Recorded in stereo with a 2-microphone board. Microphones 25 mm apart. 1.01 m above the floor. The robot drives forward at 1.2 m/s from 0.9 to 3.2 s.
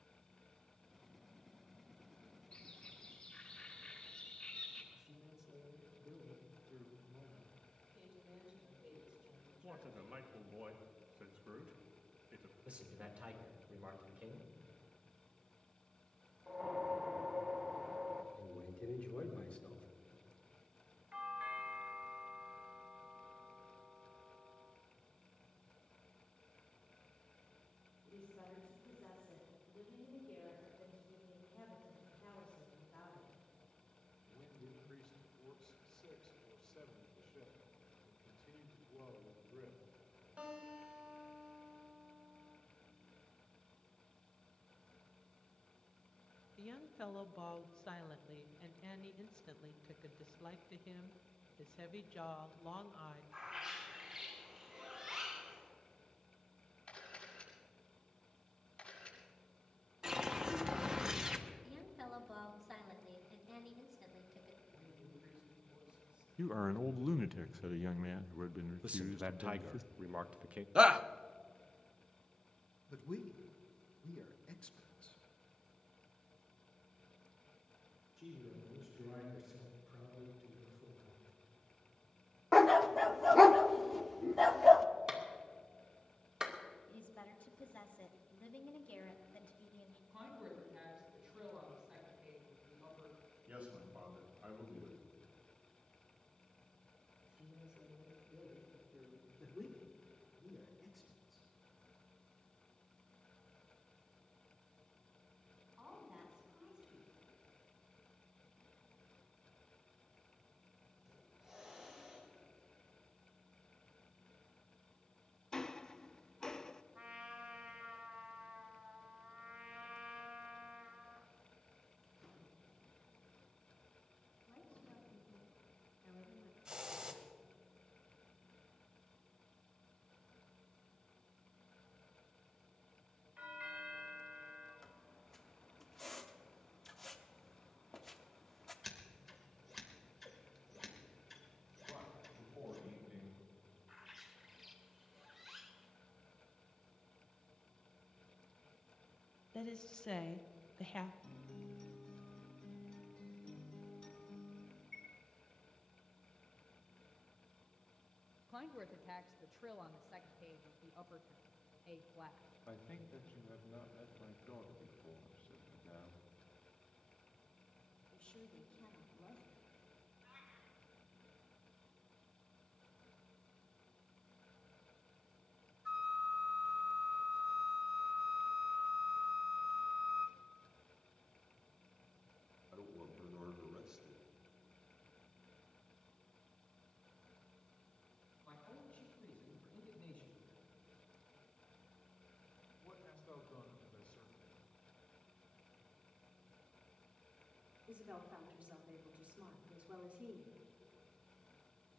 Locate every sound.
2.5 s a bird: 45° left (ahead or behind), 6 m; by 4.8 s 40° left (ahead or behind), 6.5 m
4.9 s a man speaking: 20° right (ahead or behind), 1.9 m
7.8 s a woman speaking: 45° right (ahead or behind), 8 m
9.6 s a man speaking: 55° right (ahead or behind), 1.4 m
12.7 s a man speaking: 65° right (ahead or behind), 3 m
16.5 s a whoosh: 25° right (ahead or behind), 1.8 m
18.3 s a man speaking: 60° left (ahead or behind), 2 m
21.1 s a doorbell: 55° right (ahead or behind), 1.2 m
28.1 s a woman speaking: 60° left (ahead or behind), 3.5 m
34.2 s a man speaking: 30° left (ahead or behind), 2 m
40.4 s a guitar: 65° right (ahead or behind), 6.5 m
46.6 s a woman speaking: 35° left (ahead or behind), 0.9 m
53.3 s a bird: 25° right (ahead or behind), 7 m
56.9 s a camera shutter: 50° left (ahead or behind), 7 m
60.0 s a whoosh: 30° right (ahead or behind), 1.3 m
61.6 s a woman speaking: 10° right (ahead or behind), 2.5 m
64.6 s a man speaking: 45° right (ahead or behind), 6.5 m
66.4 s a man speaking: 5° right (ahead or behind), 0.5 m
68.8 s a man speaking: 60° right (ahead or behind), 0.7 m
70.8 s a shout: 40° right (ahead or behind), 0.5 m
72.9 s a man speaking: 45° left (ahead or behind), 1.2 m
78.2 s a man speaking: 15° right (ahead or behind), 3.5 m
82.5 s a dog barking: centre (ahead or behind), 0.8 m
85.1 s a clap: 30° right (ahead or behind), 2.5 m
86.9 s a woman speaking: 75° left (ahead or behind), 1.5 m
90.1 s a woman speaking: 35° right (ahead or behind), 7 m
93.5 s a man speaking: 75° right (ahead or behind), 6.5 m
97.2 s a man speaking: 65° right (ahead or behind), 6 m
99.4 s a man speaking: centre (ahead or behind), 3 m
105.8 s a woman speaking: 35° right (ahead or behind), 7 m
111.0 s a hiss: 25° right (ahead or behind), 7.5 m
115.5 s ticking: 25° left (ahead or behind), 0.6 m
117.0 s a trumpet: 45° right (ahead or behind), 1.4 m
122.0 s a drawer: 10° left (ahead or behind), 5.5 m
124.5 s a woman speaking: 75° left (ahead or behind), 8.5 m
126.7 s a hiss: 35° right (ahead or behind), 1.6 m
133.4 s a doorbell: 60° right (ahead or behind), 7.5 m
134.8 s a squeak: 15° left (ahead or behind), 1.2 m
138.8 s scissors: 10° left (ahead or behind), 2.5 m
141.8 s a man speaking: 30° right (ahead or behind), 7 m
143.9 s a bird: 10° right (ahead or behind), 1.7 m
149.5 s a woman speaking: 30° left (ahead or behind), 0.9 m
151.2 s a guitar: 40° left (ahead or behind), 3 m
154.9 s a chime: 15° left (ahead or behind), 4 m
158.5 s a woman speaking: 10° right (ahead or behind), 0.6 m
162.7 s a man speaking: 70° left (ahead or behind), 1.8 m
168.1 s a woman speaking: 50° left (ahead or behind), 2.5 m
170.2 s a cat meowing: 40° right (ahead or behind), 6 m
175.8 s a flute: 25° right (ahead or behind), 1.3 m
182.7 s a man speaking: 25° right (ahead or behind), 1.7 m
188.4 s a man speaking: 70° left (ahead or behind), 7 m
192.8 s a man speaking: 70° left (ahead or behind), 2.5 m
197.9 s a woman speaking: 75° right (ahead or behind), 3 m